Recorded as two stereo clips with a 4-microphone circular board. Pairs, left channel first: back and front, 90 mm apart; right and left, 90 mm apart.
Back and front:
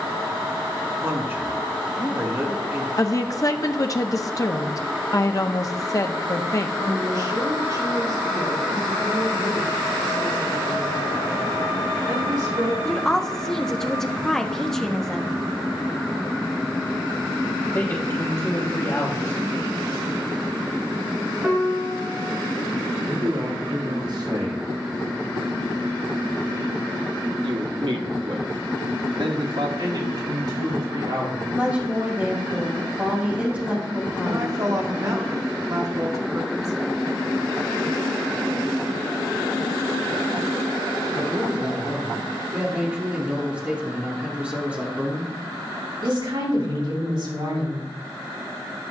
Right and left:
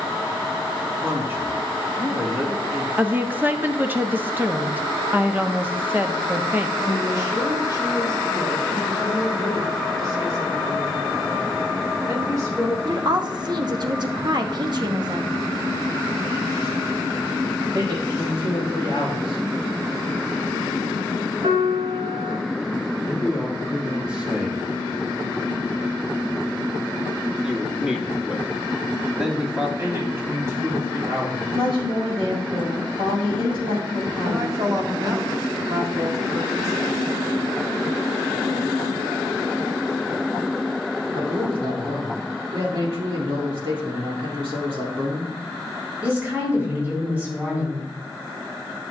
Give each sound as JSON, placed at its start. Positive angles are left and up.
{"t": 1.0, "sound": "a man speaking", "azimuth_deg": 40, "distance_m": 1.3}
{"t": 3.0, "sound": "a woman speaking", "azimuth_deg": 150, "distance_m": 0.6}
{"t": 6.8, "sound": "a woman speaking", "azimuth_deg": 40, "distance_m": 4.0}
{"t": 12.8, "sound": "a woman speaking", "azimuth_deg": 95, "distance_m": 0.8}
{"t": 17.7, "sound": "a man speaking", "azimuth_deg": 115, "distance_m": 4.0}
{"t": 21.4, "sound": "a piano", "azimuth_deg": 80, "distance_m": 3.5}
{"t": 23.1, "sound": "a man speaking", "azimuth_deg": 10, "distance_m": 1.7}
{"t": 27.4, "sound": "a man speaking", "azimuth_deg": 10, "distance_m": 1.2}
{"t": 29.8, "sound": "a man speaking", "azimuth_deg": 30, "distance_m": 4.0}
{"t": 31.6, "sound": "a woman speaking", "azimuth_deg": 75, "distance_m": 4.5}
{"t": 34.2, "sound": "a woman speaking", "azimuth_deg": 45, "distance_m": 1.2}
{"t": 41.1, "sound": "a man speaking", "azimuth_deg": 75, "distance_m": 2.5}
{"t": 46.0, "sound": "a woman speaking", "azimuth_deg": 20, "distance_m": 4.5}